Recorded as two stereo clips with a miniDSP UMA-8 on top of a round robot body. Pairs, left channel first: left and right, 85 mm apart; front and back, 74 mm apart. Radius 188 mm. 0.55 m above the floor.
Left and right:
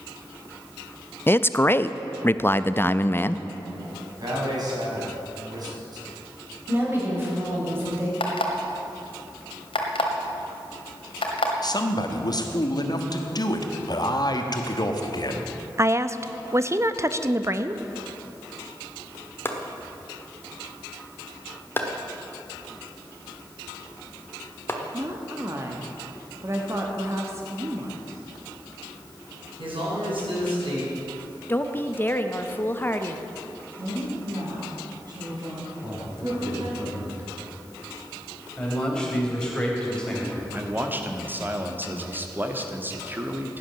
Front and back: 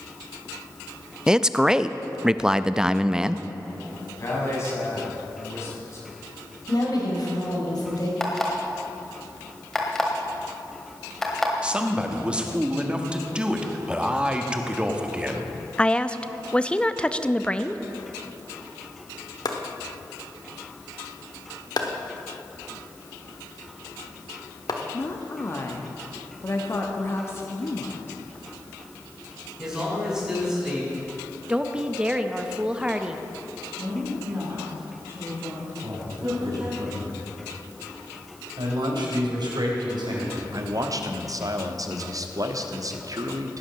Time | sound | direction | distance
1.3 | a man speaking | 110° left | 0.6 m
4.2 | a man speaking | 50° right | 5 m
6.7 | a woman speaking | 25° right | 4.5 m
8.2 | an alarm clock | 85° left | 1.6 m
11.6 | a man speaking | 105° left | 1.6 m
15.8 | a woman speaking | 65° right | 0.8 m
19.4 | chopping | 25° left | 1.4 m
24.9 | a woman speaking | 45° right | 1.5 m
29.6 | a man speaking | 100° right | 6 m
31.5 | a woman speaking | 120° left | 1.2 m
33.8 | a woman speaking | 125° right | 4.5 m
35.8 | a man speaking | 150° right | 4.5 m
38.6 | a man speaking | 170° left | 3.5 m
40.5 | a man speaking | 155° right | 1.6 m